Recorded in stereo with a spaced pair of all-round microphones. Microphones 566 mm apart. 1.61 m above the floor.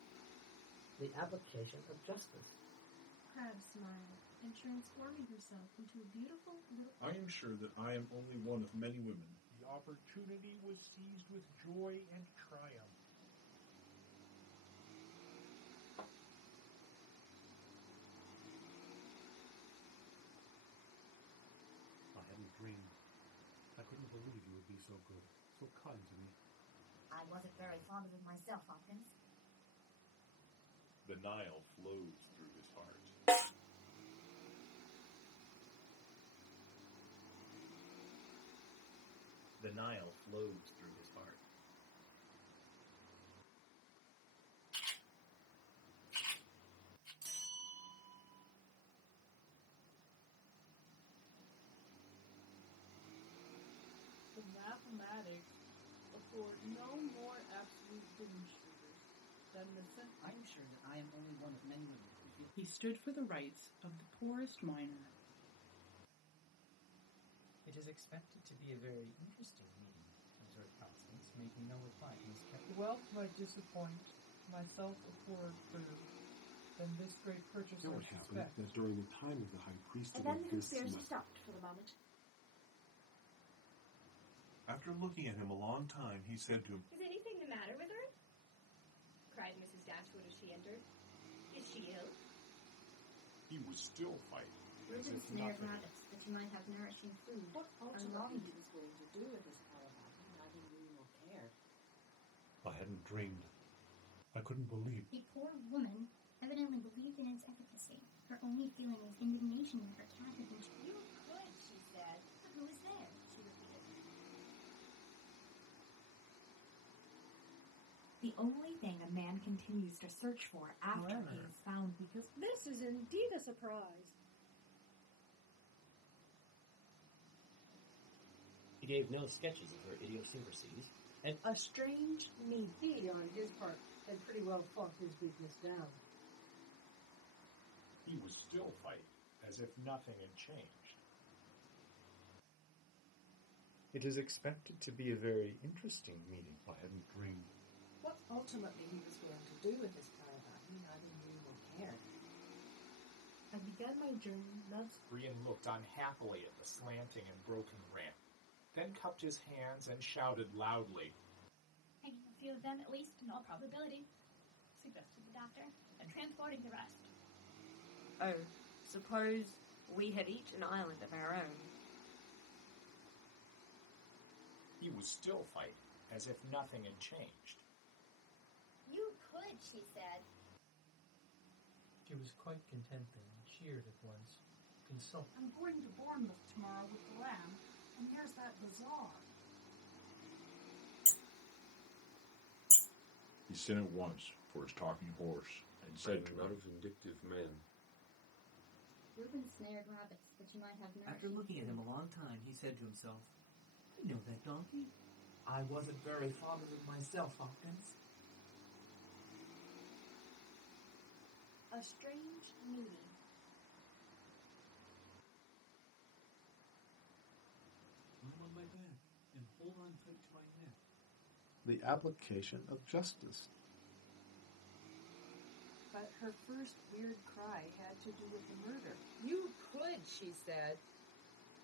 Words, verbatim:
The application of justice. Crabbe smiled and transforming herself into a beautiful little... I am sure that I am only one of many women. The opportunity was seized with joy and triumph. I hadn't dreamed. I couldn't believe you would be so good, so kind to me. I wasn't very fond of it myself, Hopkins. The Nile flows through his heart. The Nile flows through his heart. The mathematics afford no more absolute demonstrators than the sen- I am sure that I am only one of many women. He stood for the rights of the poorest miner. It is expected to be a very interesting meeting, observed Constance, making no reply to Miss Kepler. The wealth might disappoint, myself afford further than this great purchaser Now it happened expect. that during the time of the high priest... And then the conspiracy stopped for the moment. After looking at him a long time, he said to him, Is anything the matter with her? Cried Missus Dashwood as she entered. Is she ill? He was still fighting. Reuben snared rabbits that he might have nourishing food. What ultimately he was going to do with his Kalabaki, neither knew nor cared. I hadn't dreamed. I couldn't believe. A poor woman evidently believed in its efficacy. Her only feeling was indignation when her cat had been taken. You could, she said. But who was there? She repeated. The only thing a man continues to search for after However, he is found because... This is indeed a surprise. He gave no sketches of her idiosyncrasies, and a strange need. He, on his part, had pretty well fought his weakness down. He was still fighting, as if nothing had changed. It is expected to be a very interesting meeting. I hadn't dreamed. What ultimately he was going to do with his Kalabaki, neither knew nor cared. I began my journey nuts. Brian looked unhappily at the slanting and broken ramp, then cupped his hands and shouted loudly. Taking a few of them, at least, in all probability, suggested the doctor, and transporting the rest. Oh, suppose we had each an island of our own. He was still fighting, as if nothing had changed. You could, she said. She was quite content then, and cheered at once. Consult. I'm going to Bournemouth tomorrow with the lamb, and there's that bazaar. He sent at once for his talking horse, and said to her, "Not a vindictive man." Reuben snared rabbits that you might have nourished. After looking at him a long time, he said to himself, I know that donkey. I wasn't very fond of it myself, Hopkins. A strange meeting. I'm on my back and hold on tight to my neck. The application of justice. But her first weird cry had to do with the murder. You could, she said.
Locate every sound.
1.0 s a man speaking: 5° left (ahead or behind), 1.6 m
3.3 s a woman speaking: 20° left (ahead or behind), 1.3 m
7.0 s a man speaking: 20° right (ahead or behind), 1.0 m
9.5 s a man speaking: 60° right (ahead or behind), 0.8 m
16.0 s a thud: 10° left (ahead or behind), 1.5 m
22.1 s a man speaking: 35° right (ahead or behind), 0.7 m
27.1 s a woman speaking: 15° right (ahead or behind), 1.6 m
31.0 s a man speaking: 15° left (ahead or behind), 0.7 m
33.3 s a snare drum: 5° left (ahead or behind), 0.9 m
39.6 s a man speaking: 20° right (ahead or behind), 1.0 m
44.7 s a camera shutter: 35° left (ahead or behind), 1.2 m
47.2 s a bell: 20° right (ahead or behind), 0.5 m
54.4 s a woman speaking: 10° right (ahead or behind), 1.0 m
60.2 s a man speaking: 40° left (ahead or behind), 1.1 m
62.6 s a woman speaking: 20° left (ahead or behind), 0.6 m
67.7 s a man speaking: 85° left, 1.1 m
72.7 s a woman speaking: 55° right (ahead or behind), 0.7 m
77.8 s a man speaking: 30° left (ahead or behind), 0.5 m
80.1 s a woman speaking: centre (ahead or behind), 1.3 m
84.7 s a man speaking: 40° right (ahead or behind), 1.0 m
86.9 s a woman speaking: 10° left (ahead or behind), 1.7 m
93.5 s a man speaking: 40° right (ahead or behind), 0.6 m
94.9 s a woman speaking: 15° left (ahead or behind), 1.6 m
97.5 s a woman speaking: 10° right (ahead or behind), 1.2 m
102.6 s a man speaking: 10° right (ahead or behind), 0.8 m
105.1 s a woman speaking: 20° left (ahead or behind), 1.4 m
110.8 s a woman speaking: 25° right (ahead or behind), 1.6 m
112.4 s a woman speaking: 20° left (ahead or behind), 1.4 m
118.2 s a woman speaking: 25° left (ahead or behind), 1.3 m
120.9 s a woman speaking: 35° right (ahead or behind), 1.5 m
122.4 s a woman speaking: 15° right (ahead or behind), 0.6 m
128.8 s a man speaking: 15° right (ahead or behind), 0.6 m
131.4 s a woman speaking: 25° right (ahead or behind), 0.7 m
132.8 s a woman speaking: 35° right (ahead or behind), 1.3 m
138.1 s a man speaking: 45° left (ahead or behind), 0.9 m
143.9 s a man speaking: 15° left (ahead or behind), 0.6 m
146.7 s a man speaking: 50° right (ahead or behind), 0.6 m
148.0 s a woman speaking: 15° left (ahead or behind), 1.3 m
153.5 s a woman speaking: 15° right (ahead or behind), 0.8 m
155.1 s a man speaking: 35° right (ahead or behind), 1.2 m
162.0 s a woman speaking: 55° left (ahead or behind), 0.8 m
168.2 s a woman speaking: 70° left (ahead or behind), 0.7 m
174.8 s a man speaking: 40° left (ahead or behind), 0.7 m
178.9 s a woman speaking: 65° left (ahead or behind), 0.9 m
182.1 s a man speaking: 10° left (ahead or behind), 1.7 m
185.3 s a woman speaking: 30° right (ahead or behind), 1.5 m
191.1 s hammering: 10° left (ahead or behind), 0.6 m
193.5 s a man speaking: centre (ahead or behind), 0.5 m
196.0 s a man speaking: 20° left (ahead or behind), 0.7 m
199.2 s a woman speaking: 5° left (ahead or behind), 0.9 m
201.1 s a man speaking: 60° right (ahead or behind), 1.0 m
205.5 s a woman speaking: 15° left (ahead or behind), 1.6 m
211.7 s a woman speaking: 15° left (ahead or behind), 1.2 m
218.2 s a man speaking: 20° left (ahead or behind), 1.5 m
221.7 s a man speaking: 55° left (ahead or behind), 0.5 m
225.9 s a woman speaking: 50° right (ahead or behind), 0.7 m
229.2 s a woman speaking: 20° right (ahead or behind), 0.7 m